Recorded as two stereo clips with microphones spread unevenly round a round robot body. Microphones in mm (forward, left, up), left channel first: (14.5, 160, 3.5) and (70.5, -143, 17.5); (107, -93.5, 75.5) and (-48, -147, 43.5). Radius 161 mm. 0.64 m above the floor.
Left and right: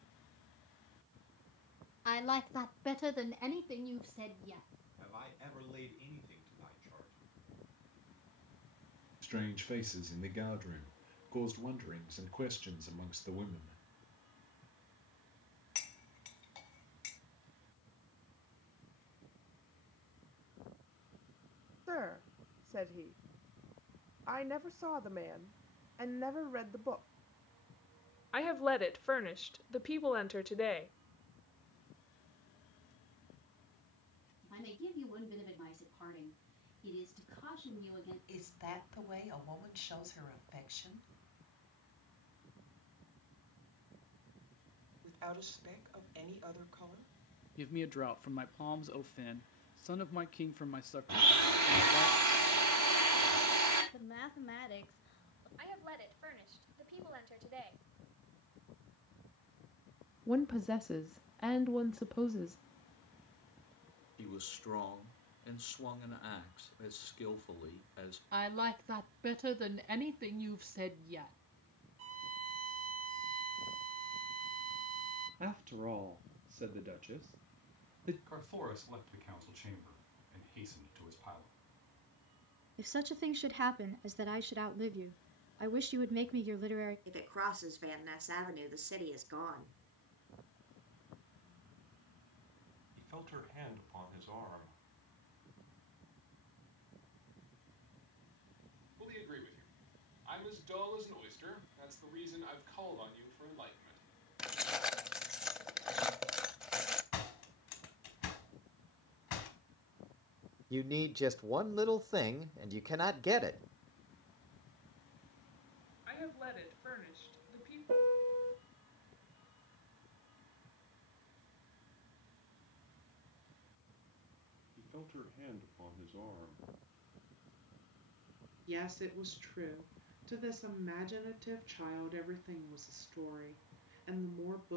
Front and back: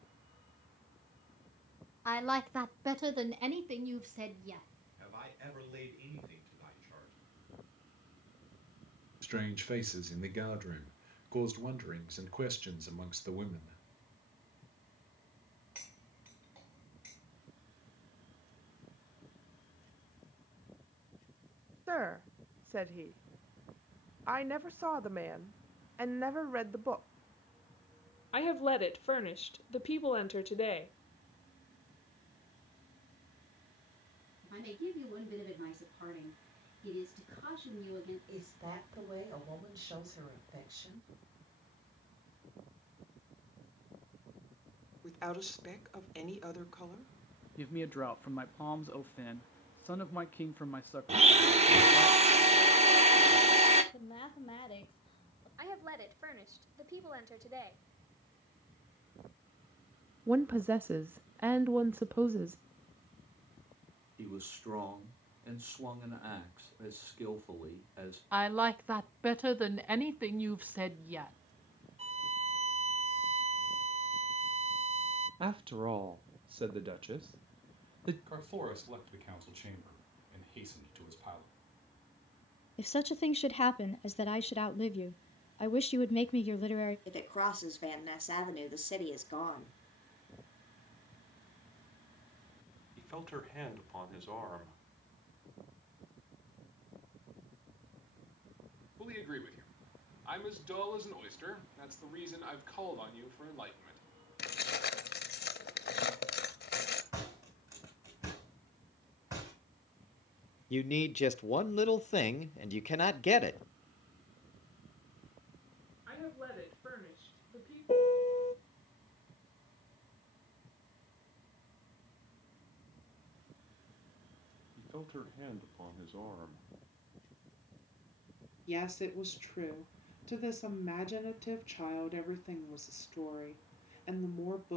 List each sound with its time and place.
2.0 s a woman speaking: 100° left, 0.7 m; by 4.7 s 150° right, 1.5 m
5.0 s a man speaking: 155° right, 5.5 m
9.2 s a man speaking: 145° right, 2 m
15.8 s cutlery clinking: 120° left, 1.0 m
21.9 s a woman speaking: 155° right, 0.5 m
28.3 s a woman speaking: 20° left, 0.8 m
34.4 s a woman speaking: 165° right, 7 m
38.3 s a woman speaking: 130° left, 3.5 m
45.0 s a woman speaking: 75° right, 2.5 m
47.6 s a man speaking: 110° left, 0.5 m
51.1 s a blender: 120° right, 1.7 m
53.9 s a woman speaking: 75° left, 0.9 m
55.6 s a woman speaking: 95° right, 1.8 m
60.3 s a woman speaking: 175° right, 0.5 m
64.2 s a man speaking: 135° left, 1.6 m
68.3 s a woman speaking: 110° right, 0.8 m
72.0 s a violin: 120° right, 0.8 m
75.4 s a man speaking: 140° right, 0.7 m
78.3 s a man speaking: 110° right, 4.5 m
82.8 s a woman speaking: 35° right, 0.7 m
87.1 s a woman speaking: 40° right, 2 m
93.0 s a man speaking: 75° right, 4 m
99.0 s a man speaking: 80° right, 4.5 m
104.4 s keys jangling: 10° left, 0.7 m
107.1 s a door slam: 125° left, 3 m
110.7 s a man speaking: 5° right, 0.7 m
116.1 s a woman speaking: 120° left, 4 m
117.9 s a piano: 40° right, 0.5 m
124.8 s a man speaking: 140° right, 1.3 m
128.7 s a woman speaking: 35° right, 2.5 m